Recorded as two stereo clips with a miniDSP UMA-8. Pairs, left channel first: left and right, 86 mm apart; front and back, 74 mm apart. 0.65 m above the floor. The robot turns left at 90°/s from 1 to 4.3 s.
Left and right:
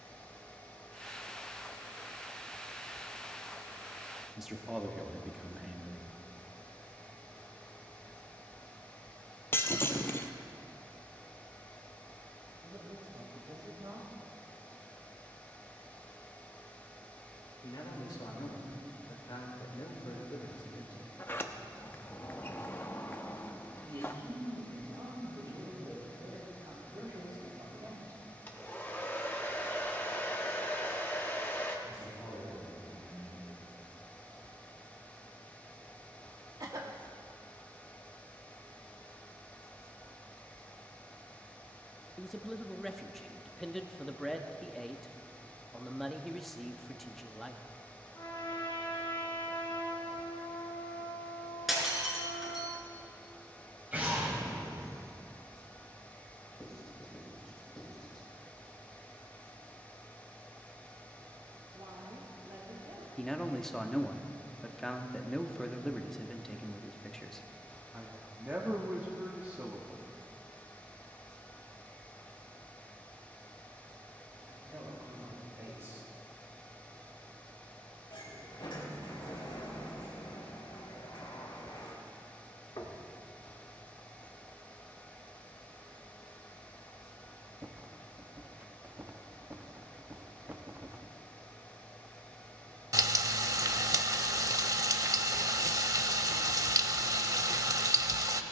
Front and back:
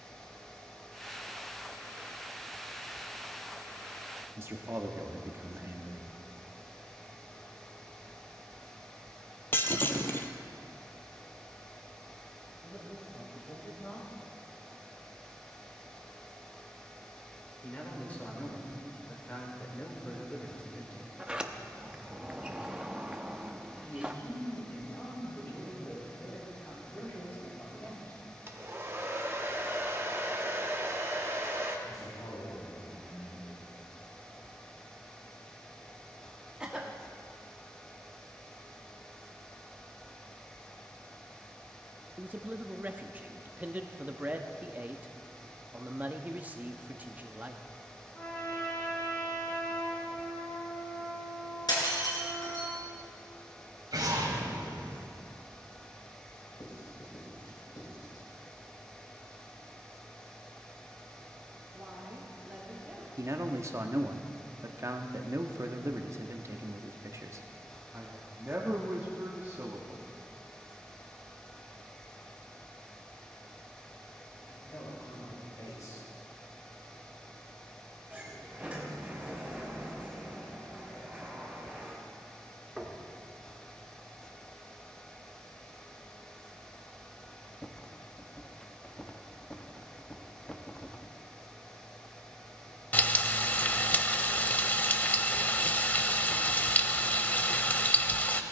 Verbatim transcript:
Mister Fothergill had become angry. He not only saw no one, but found that no further evidence of it. Mister Fothergill had become angry. He was a political refugee, dependent for the bread he ate on the money he received for teaching Latin. He not only saw no one, but found that no further liberties had been taken with his pictures. I never whispered a syllable. I fell upon my face.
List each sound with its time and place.
4.4 s a man speaking: 175° right, 1.0 m
9.5 s breaking glass: 40° left, 0.9 m
12.6 s a woman speaking: 60° right, 3 m
17.6 s a man speaking: 65° left, 2.5 m
21.2 s a sliding door: 120° left, 0.6 m
23.8 s a man speaking: 60° right, 5 m
28.5 s a hair dryer: 150° left, 1.2 m
31.9 s a man speaking: 5° left, 6 m
36.6 s a cough: 105° right, 1.0 m
42.2 s a man speaking: 175° left, 0.6 m
48.1 s a trumpet: 45° left, 4.5 m
51.7 s breaking glass: 5° right, 3.5 m
53.9 s an explosion: 160° right, 2.5 m
56.6 s writing: 5° left, 3.5 m
61.7 s a woman speaking: 115° right, 3 m
63.2 s a man speaking: 175° left, 0.8 m
67.9 s a man speaking: 145° right, 1.1 m
74.5 s a man speaking: 35° right, 3.5 m
78.1 s a sliding door: 110° left, 3 m
82.8 s knocking: 85° left, 1.7 m
87.6 s a rattle: 65° right, 0.7 m
92.9 s frying: 60° right, 0.6 m